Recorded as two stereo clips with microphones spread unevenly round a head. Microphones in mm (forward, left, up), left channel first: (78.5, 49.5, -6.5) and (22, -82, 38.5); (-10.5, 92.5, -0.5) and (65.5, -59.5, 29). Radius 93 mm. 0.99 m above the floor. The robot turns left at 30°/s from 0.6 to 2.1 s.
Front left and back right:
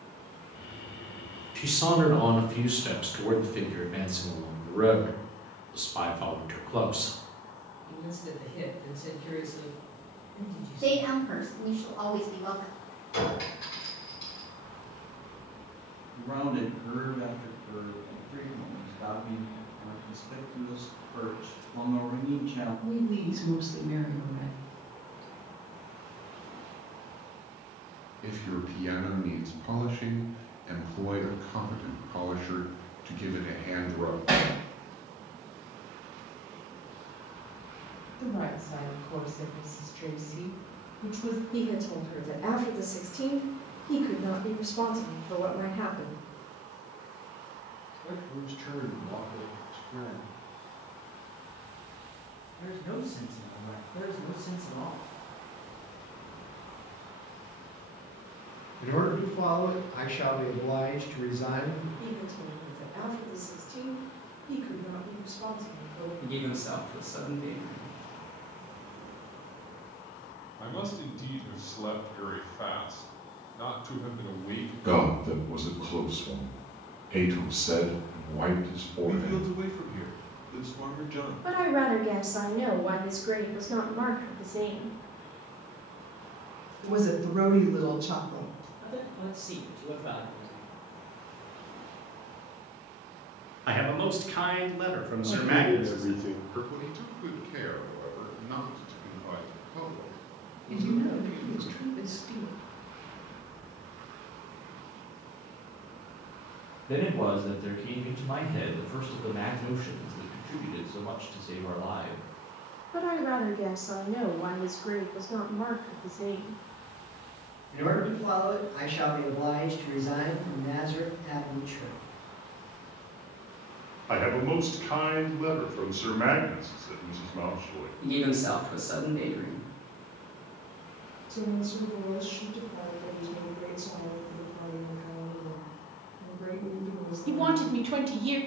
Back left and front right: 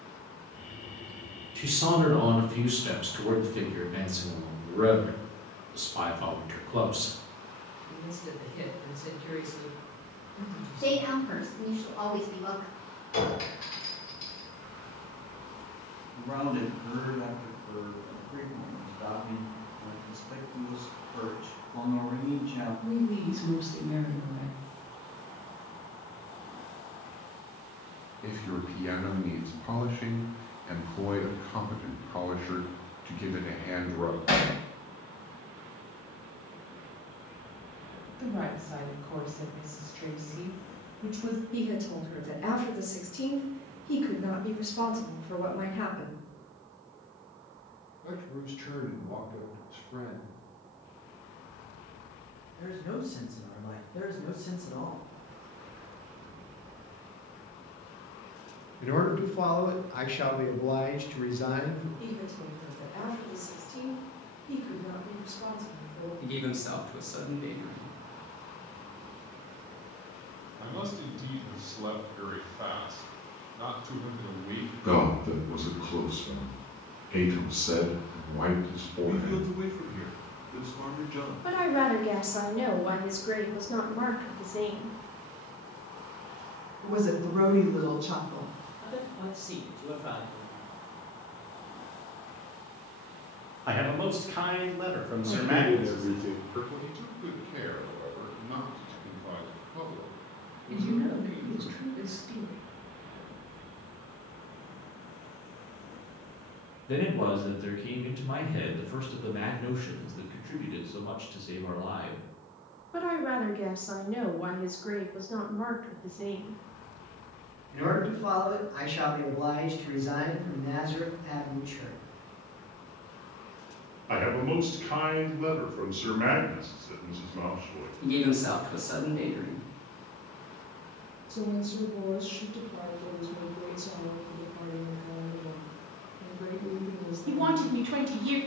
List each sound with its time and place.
1.6 s a man speaking: straight ahead, 1.1 m; by 7.1 s 15° right, 1.1 m
7.9 s a man speaking: 95° left, 1.3 m
10.8 s a woman speaking: 160° left, 0.8 m
13.1 s a clink: 70° left, 1.1 m
16.1 s a man speaking: straight behind, 0.9 m
22.8 s a woman speaking: 170° right, 1.0 m
28.2 s a man speaking: 170° right, 0.5 m
34.3 s hammering: 170° left, 0.9 m
38.2 s a woman speaking: 25° left, 1.7 m
41.5 s a woman speaking: 120° left, 1.4 m
48.0 s a man speaking: 155° left, 0.9 m
52.6 s a man speaking: 95° left, 0.7 m
58.8 s a man speaking: 80° left, 0.6 m
62.0 s a woman speaking: 170° left, 1.5 m
66.2 s a man speaking: 140° left, 1.0 m
70.6 s a man speaking: 10° left, 0.9 m
74.8 s a man speaking: 175° right, 1.8 m
79.0 s a man speaking: 75° right, 1.2 m
81.4 s a woman speaking: 170° left, 0.6 m
86.8 s a woman speaking: 90° right, 1.0 m
88.8 s a man speaking: 170° right, 1.4 m
93.7 s a man speaking: 140° right, 0.6 m
95.3 s a man speaking: 35° left, 0.8 m
96.7 s a man speaking: 120° right, 0.7 m
100.7 s a woman speaking: 70° right, 0.7 m
106.9 s a man speaking: 135° left, 1.0 m
112.9 s a woman speaking: 50° left, 0.8 m
117.7 s a man speaking: 120° left, 1.9 m
124.1 s a man speaking: 30° right, 1.0 m
128.0 s a man speaking: 170° left, 1.5 m
131.3 s a woman speaking: 125° left, 1.9 m
137.3 s a woman speaking: 55° right, 0.9 m